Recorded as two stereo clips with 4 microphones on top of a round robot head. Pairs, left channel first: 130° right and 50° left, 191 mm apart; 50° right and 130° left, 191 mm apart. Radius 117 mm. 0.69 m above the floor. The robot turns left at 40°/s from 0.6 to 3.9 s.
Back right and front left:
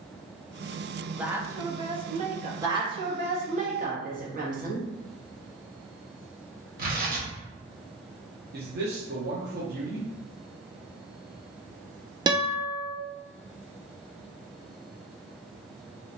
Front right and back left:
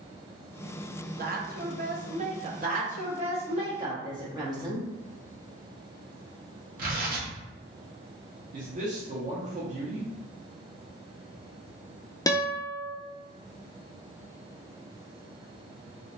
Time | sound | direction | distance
1.2 | a woman speaking | 135° left | 0.8 m
2.6 | a woman speaking | 120° left | 1.5 m
6.8 | tearing paper | 90° left | 1.5 m
8.5 | a man speaking | 80° left | 1.0 m
12.3 | a guitar | 5° left | 0.8 m